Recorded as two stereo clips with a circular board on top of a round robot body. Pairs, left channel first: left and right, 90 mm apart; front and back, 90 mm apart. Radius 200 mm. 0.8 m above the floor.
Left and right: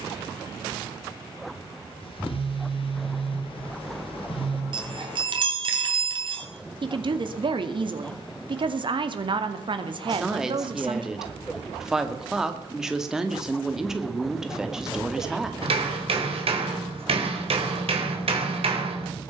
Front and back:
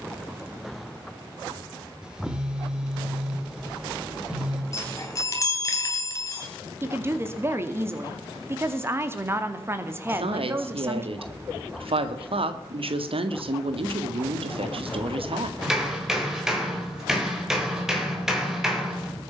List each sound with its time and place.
2.0 s a phone buzzing: 100° left, 3 m
4.7 s a chime: 55° right, 2.5 m
6.8 s a woman speaking: 115° right, 2.5 m
10.1 s a woman speaking: 175° right, 2 m
15.6 s hammering: 95° right, 4 m